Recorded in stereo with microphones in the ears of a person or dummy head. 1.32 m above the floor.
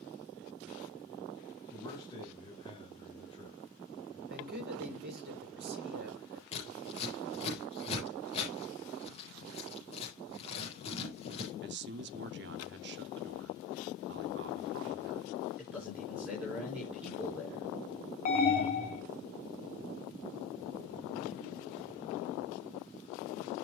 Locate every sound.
1.7 s a man speaking: 20° left (ahead or behind), 7 m; by 4.2 s 35° left (ahead or behind), 5.5 m
4.3 s a man speaking: 60° right (ahead or behind), 2 m
6.5 s scissors: 30° left (ahead or behind), 5.5 m
11.6 s a man speaking: 45° right (ahead or behind), 0.6 m
15.6 s a man speaking: 10° right (ahead or behind), 9.5 m
18.2 s an alarm: 40° left (ahead or behind), 1.4 m